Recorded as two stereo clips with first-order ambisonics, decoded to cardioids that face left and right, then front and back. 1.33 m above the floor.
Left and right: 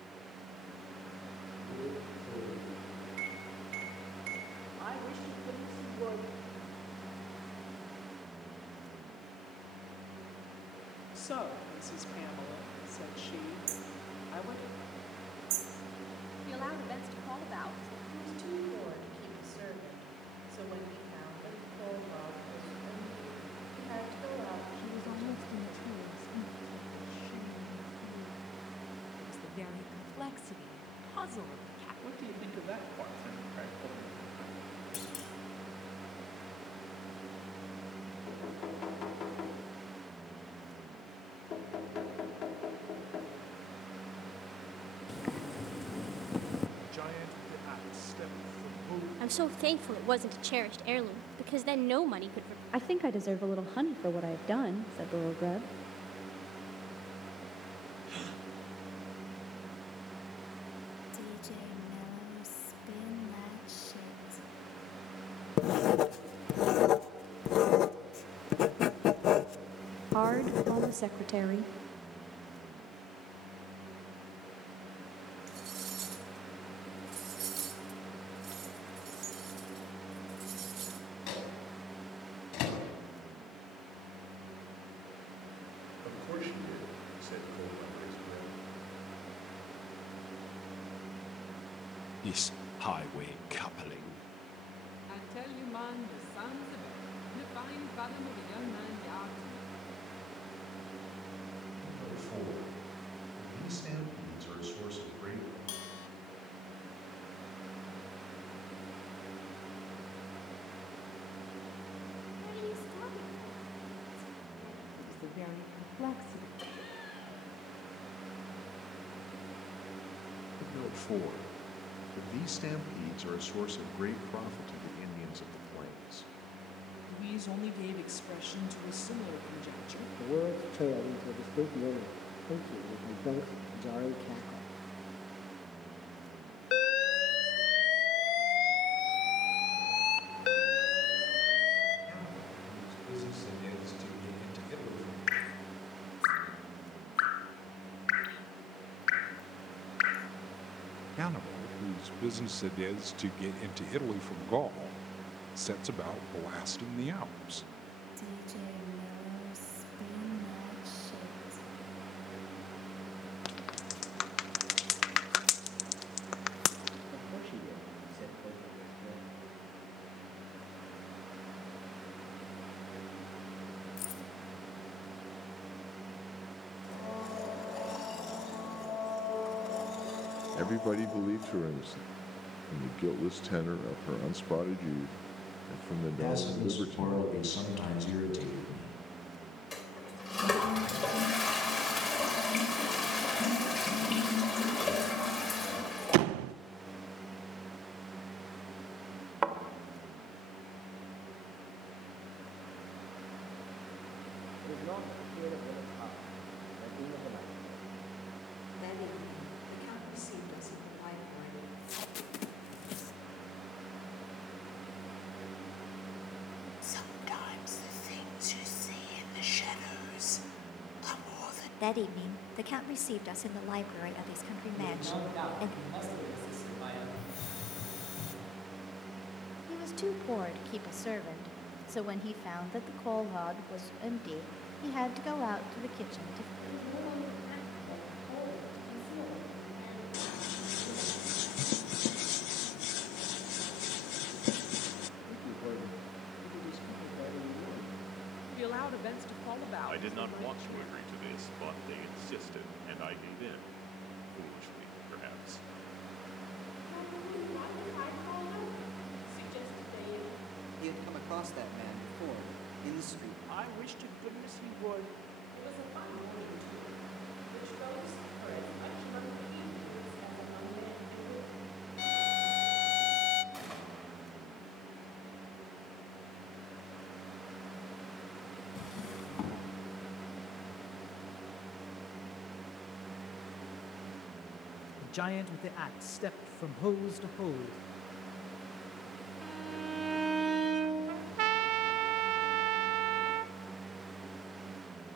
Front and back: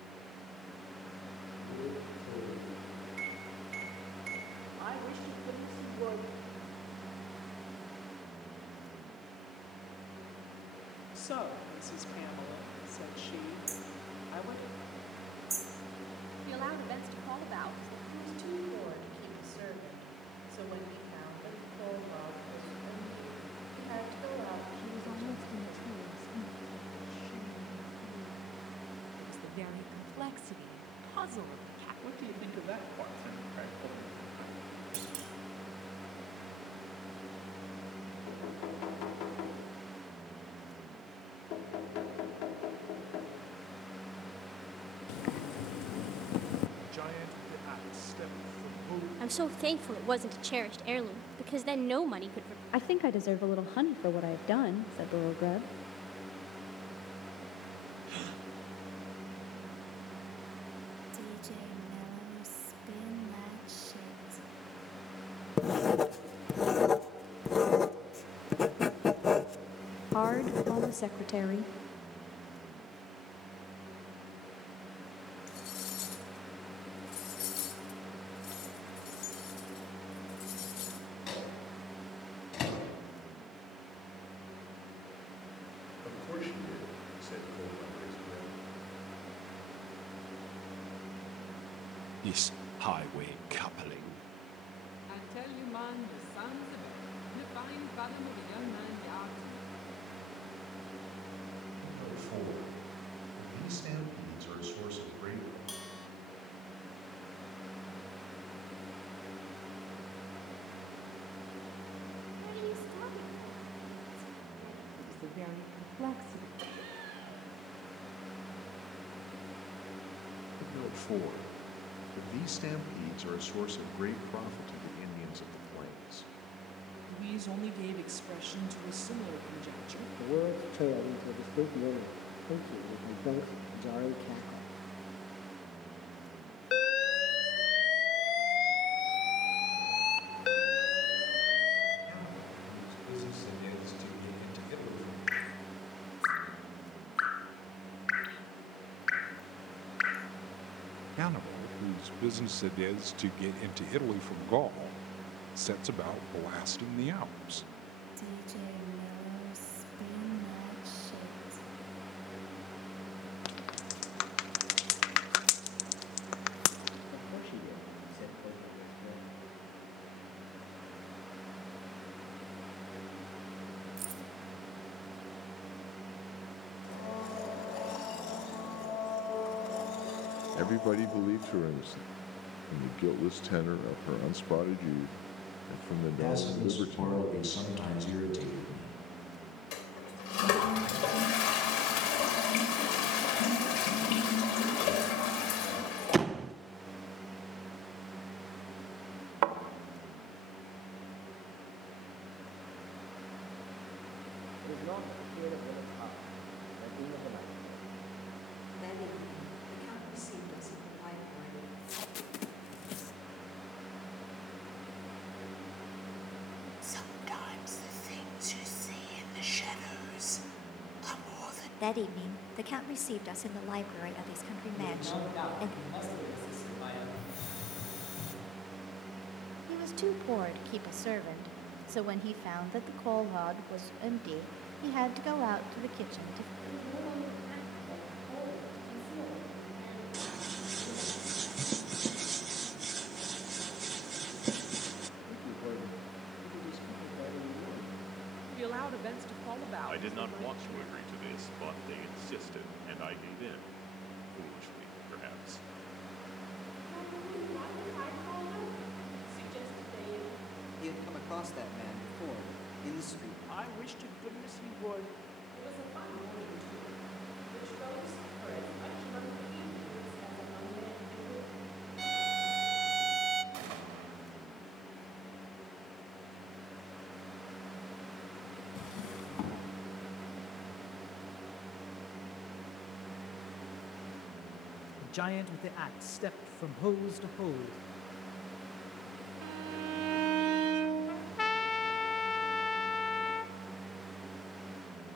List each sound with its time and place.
1.5 s a man speaking: 5° right, 6.5 m
3.2 s a microwave: 115° right, 5 m
4.8 s a woman speaking: 150° right, 3 m
11.2 s a woman speaking: 35° left, 3.5 m
13.7 s hammering: 100° right, 4.5 m
16.5 s a woman speaking: 175° left, 3 m
18.1 s a woman speaking: 150° right, 6.5 m
24.8 s a woman speaking: 70° left, 1.3 m
29.2 s a woman speaking: 165° left, 1.4 m
32.0 s a man speaking: 150° right, 2.5 m
34.9 s a clunk: 150° left, 4.5 m
38.3 s knocking: 30° left, 3 m
45.1 s boiling: 10° left, 1.1 m
46.8 s a man speaking: 135° right, 1.8 m
49.2 s a woman speaking: 110° right, 0.5 m
52.7 s a woman speaking: 5° right, 0.7 m
58.1 s a gasp: 150° right, 2 m
61.1 s a woman speaking: 125° left, 2.5 m
65.6 s writing: 60° left, 0.6 m
70.1 s a woman speaking: 55° right, 1.7 m
75.5 s cutlery clinking: 35° right, 3 m
81.3 s a microwave: 55° left, 7.5 m
86.0 s a man speaking: 80° right, 6 m
92.2 s a man speaking: 160° left, 0.6 m
95.1 s a woman speaking: 30° left, 2.5 m
101.8 s a man speaking: 170° right, 8 m
105.7 s a bell: 85° left, 2.0 m
112.4 s a woman speaking: 155° left, 5.5 m
115.0 s a woman speaking: 130° left, 1.9 m
116.6 s laughter: 165° left, 5 m
120.6 s a man speaking: 40° left, 2 m
127.1 s a woman speaking: 130° left, 2.5 m
130.2 s a man speaking: 25° left, 1.4 m
136.7 s an alarm: 50° left, 2.5 m
142.1 s a man speaking: 10° left, 7 m
145.3 s dripping: 65° left, 0.9 m
151.2 s a man speaking: 160° right, 0.6 m
158.2 s a woman speaking: 150° right, 2 m
163.4 s a crack: 30° left, 1.0 m
167.1 s a man speaking: 25° right, 2 m
174.0 s keys jangling: 130° left, 2.5 m
176.8 s a blender: 25° left, 5.5 m
180.6 s a man speaking: 5° left, 0.6 m
186.2 s a man speaking: 45° left, 8.5 m
189.7 s a toilet flushing: 15° left, 4.5 m
196.1 s a door slam: 105° right, 0.7 m
199.4 s a thud: 165° right, 1.8 m
204.6 s a man speaking: 140° right, 2 m
208.8 s a woman speaking: 70° left, 5 m
211.6 s tape being pulled: 45° left, 1.9 m
216.8 s whispering: 95° left, 1.8 m
221.8 s a woman speaking: 55° left, 1.6 m
224.7 s a man speaking: 40° right, 9 m
227.2 s a hiss: 45° left, 3.5 m
229.7 s a woman speaking: 170° left, 1.4 m
236.6 s a woman speaking: 100° left, 10 m
240.1 s scissors: 105° left, 1.0 m
245.2 s a man speaking: 50° left, 2.5 m
248.6 s a woman speaking: 110° left, 1.5 m
249.9 s a man speaking: 125° right, 1.9 m
256.9 s a woman speaking: 100° left, 6 m
260.8 s a man speaking: 75° right, 3 m
263.5 s a woman speaking: 80° right, 1.9 m
265.5 s a woman speaking: 100° right, 6 m
272.0 s a violin: 105° left, 1.0 m
273.5 s a gunshot: 175° right, 5 m
278.8 s a drawer: 35° left, 4.5 m
285.0 s a man speaking: 35° left, 0.8 m
289.4 s a violin: 175° right, 3.5 m
291.1 s a trumpet: 75° right, 1.8 m